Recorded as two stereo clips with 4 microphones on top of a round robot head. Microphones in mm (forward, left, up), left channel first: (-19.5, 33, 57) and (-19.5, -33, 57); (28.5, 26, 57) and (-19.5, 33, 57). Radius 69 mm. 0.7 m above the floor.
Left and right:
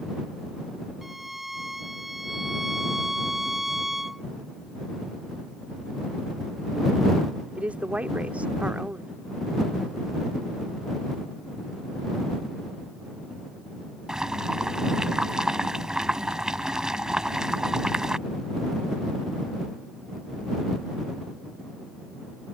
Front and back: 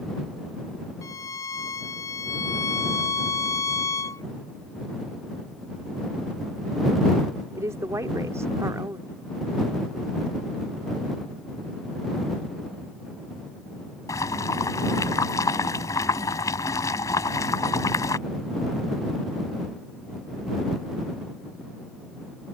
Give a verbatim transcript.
It is the white race, our own.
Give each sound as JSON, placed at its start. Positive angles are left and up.
{"t": 1.0, "sound": "a violin", "azimuth_deg": -5}
{"t": 7.6, "sound": "a woman speaking", "azimuth_deg": -160}
{"t": 14.1, "sound": "boiling", "azimuth_deg": -5}